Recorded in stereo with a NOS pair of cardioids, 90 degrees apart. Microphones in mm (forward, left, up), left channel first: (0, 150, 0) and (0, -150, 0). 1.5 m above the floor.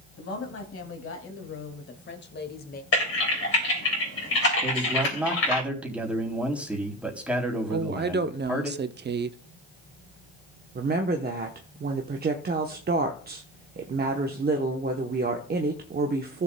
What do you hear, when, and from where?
0.2 s a woman speaking: 50° left, 3 m; by 2.8 s 30° left, 1.5 m
2.9 s typing on a keyboard: 50° left, 3.5 m
4.6 s a man speaking: 5° right, 3 m
7.7 s a woman speaking: 35° right, 0.6 m
10.8 s a woman speaking: 30° right, 0.9 m